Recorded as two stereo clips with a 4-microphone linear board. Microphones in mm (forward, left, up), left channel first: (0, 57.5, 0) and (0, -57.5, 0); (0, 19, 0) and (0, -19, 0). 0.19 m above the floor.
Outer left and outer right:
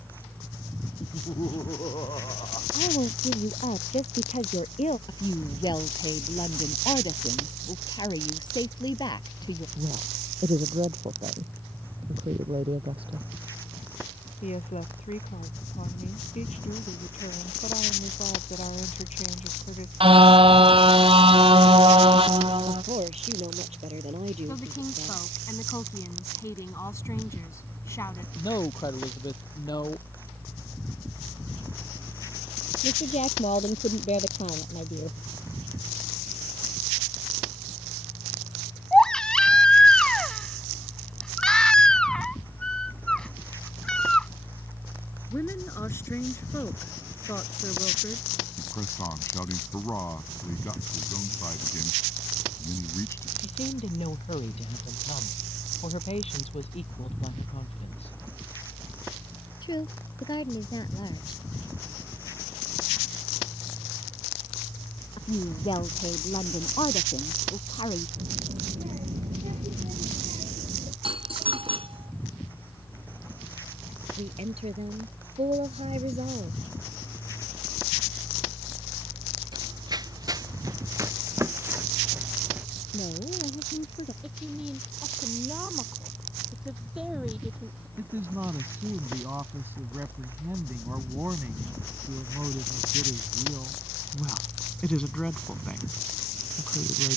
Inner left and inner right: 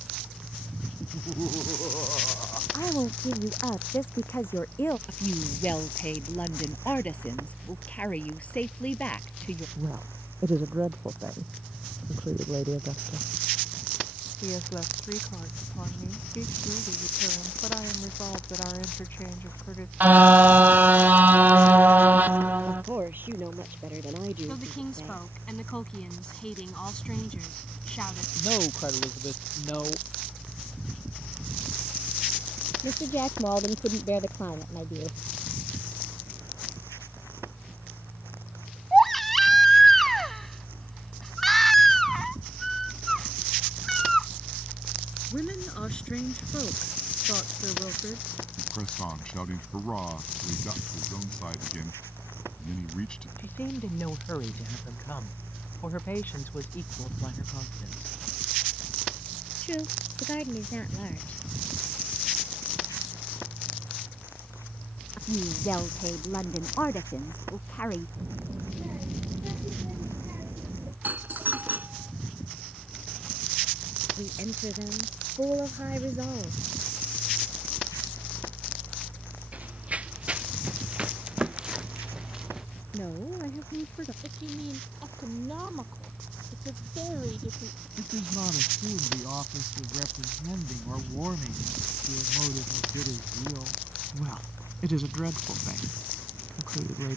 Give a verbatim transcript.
I won't give you up just because you're ill. You well-paid London artisans will carry you safely back to your... Well, it is a dreadful thing, concluded Lady Augusta. He has left three cards upon me. Each will be returned, but I am resolved that our interchange of courtesy... Of course, you know much better than I do. So the king spoke, and the Colchians, hating all strangers, shouted... No, cried Elizabeth, no. Mister Jack Maldon couldn't bear the climate, my dear. Women are strange folk, thought Sir Wilfrid. He pressed on, shouting hurrah, till he got to his own side again, and then he reached it. He seemed in no hurry to have them come, for her patience was equaled by her confidence. True, the garden is not large. You well-paid London artisans will carry... We enter then, full of high resolve. No, I have no forgot. If you mean economical, it's a very different... It does not assume the office of reprehending or warning to a motive of bitter zeal. Well, it is a dreadful thing, concluded Lady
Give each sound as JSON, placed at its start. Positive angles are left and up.
{"t": 1.0, "sound": "laughter", "side_deg": 45}
{"t": 2.7, "sound": "a woman speaking", "side_deg": 75}
{"t": 5.1, "sound": "a woman speaking", "side_deg": 40}
{"t": 9.8, "sound": "a woman speaking", "side_deg": -55}
{"t": 14.4, "sound": "a woman speaking", "side_deg": 75}
{"t": 20.0, "sound": "a car horn", "side_deg": -50}
{"t": 22.7, "sound": "a woman speaking", "side_deg": -65}
{"t": 24.5, "sound": "a woman speaking", "side_deg": 25}
{"t": 28.4, "sound": "a man speaking", "side_deg": 35}
{"t": 32.8, "sound": "a woman speaking", "side_deg": 70}
{"t": 38.9, "sound": "a baby crying", "side_deg": 5}
{"t": 45.3, "sound": "a woman speaking", "side_deg": 20}
{"t": 48.6, "sound": "a man speaking", "side_deg": 25}
{"t": 53.4, "sound": "a woman speaking", "side_deg": 60}
{"t": 59.6, "sound": "a woman speaking", "side_deg": 40}
{"t": 65.2, "sound": "a woman speaking", "side_deg": 45}
{"t": 68.2, "sound": "a child speaking", "side_deg": -70}
{"t": 71.0, "sound": "a doorbell", "side_deg": -50}
{"t": 74.2, "sound": "a woman speaking", "side_deg": -60}
{"t": 79.5, "sound": "running footsteps", "side_deg": -40}
{"t": 82.9, "sound": "a woman speaking", "side_deg": 50}
{"t": 84.2, "sound": "a woman speaking", "side_deg": -5}
{"t": 88.0, "sound": "a man speaking", "side_deg": -20}
{"t": 94.1, "sound": "a woman speaking", "side_deg": 10}